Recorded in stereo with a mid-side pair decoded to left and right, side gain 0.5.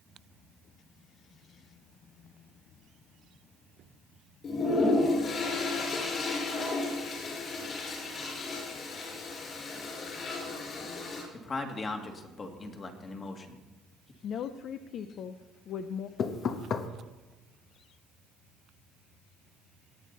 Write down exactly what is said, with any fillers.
Deprived of the objects of both intellect and emotion. No three people would more...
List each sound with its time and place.
4.4 s a toilet flushing: 50° left, 5.5 m
11.3 s a man speaking: 40° left, 2 m
14.2 s a woman speaking: 60° left, 0.7 m
16.2 s knocking: 60° left, 1.1 m